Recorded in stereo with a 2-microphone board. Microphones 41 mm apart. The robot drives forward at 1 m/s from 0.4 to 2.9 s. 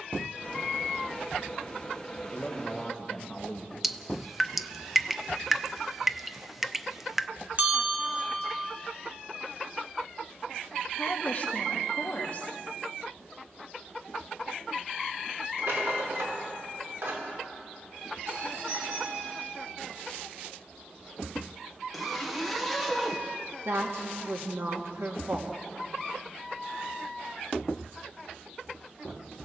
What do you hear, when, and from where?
2.2 s a man speaking: 5° left (ahead or behind), 1.9 m
3.8 s dripping: 5° right (ahead or behind), 0.6 m
7.6 s a bell: 30° right (ahead or behind), 1.9 m
11.0 s a woman speaking: 35° left (ahead or behind), 3 m
15.6 s a rattle: 80° right, 4.5 m
18.3 s a doorbell: 85° right, 9.5 m
21.9 s a zipper: 5° right (ahead or behind), 1.5 m
23.6 s a woman speaking: 80° right, 2.5 m